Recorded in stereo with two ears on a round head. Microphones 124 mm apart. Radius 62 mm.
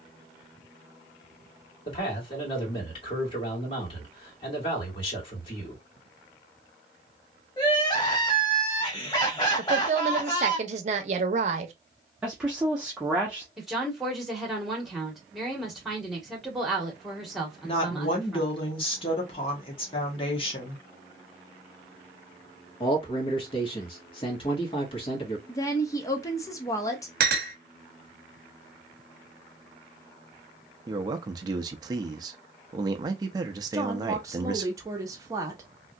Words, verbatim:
The path, in another minute, curved around the mountain, and the valley was shut from view. The fulfillment of the second has not yet arrived. Has Priscilla scratched? If John forges ahead on one count, Mary must find an acceptable outlet for herself on not some other front. Not one building stood upon its foundation. All perimeter stations, send twenty-five percent of your... Then he opens his wallet. You are welcome to do as you please, only it might be better to stay John all night than risk... John walks slowly toward his flat.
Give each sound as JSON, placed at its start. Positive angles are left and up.
{"t": 1.9, "sound": "a man speaking", "side_deg": 40, "distance_m": 2.5}
{"t": 7.6, "sound": "crying", "side_deg": 30, "distance_m": 1.2}
{"t": 9.6, "sound": "a woman speaking", "side_deg": -45, "distance_m": 0.7}
{"t": 12.2, "sound": "a woman speaking", "side_deg": -5, "distance_m": 0.8}
{"t": 13.6, "sound": "a woman speaking", "side_deg": 0, "distance_m": 1.4}
{"t": 17.6, "sound": "a woman speaking", "side_deg": 40, "distance_m": 1.2}
{"t": 22.8, "sound": "a man speaking", "side_deg": 40, "distance_m": 1.5}
{"t": 25.5, "sound": "a woman speaking", "side_deg": 25, "distance_m": 0.7}
{"t": 27.2, "sound": "a clink", "side_deg": -70, "distance_m": 0.7}
{"t": 30.9, "sound": "a man speaking", "side_deg": -25, "distance_m": 0.5}
{"t": 33.7, "sound": "a woman speaking", "side_deg": -25, "distance_m": 0.9}